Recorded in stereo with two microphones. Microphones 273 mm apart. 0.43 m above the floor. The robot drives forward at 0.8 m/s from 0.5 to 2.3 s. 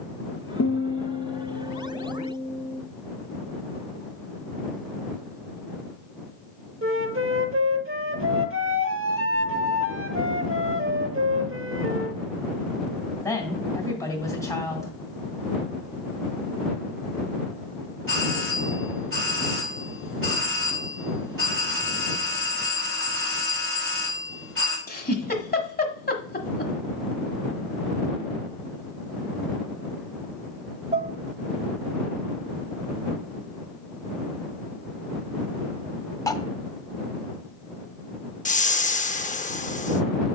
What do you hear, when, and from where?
0.6 s a guitar: 80° left, 1.3 m; by 2.8 s 45° left (ahead or behind), 1.9 m
6.8 s a flute: 55° right (ahead or behind), 0.9 m
13.2 s a woman speaking: 10° left (ahead or behind), 3 m
18.1 s a doorbell: 55° right (ahead or behind), 3.5 m
24.9 s a giggle: 35° left (ahead or behind), 1.2 m
30.9 s dishes clattering: 25° right (ahead or behind), 0.6 m
36.3 s cutlery clinking: 15° left (ahead or behind), 0.5 m
38.5 s a whoosh: 30° left (ahead or behind), 0.5 m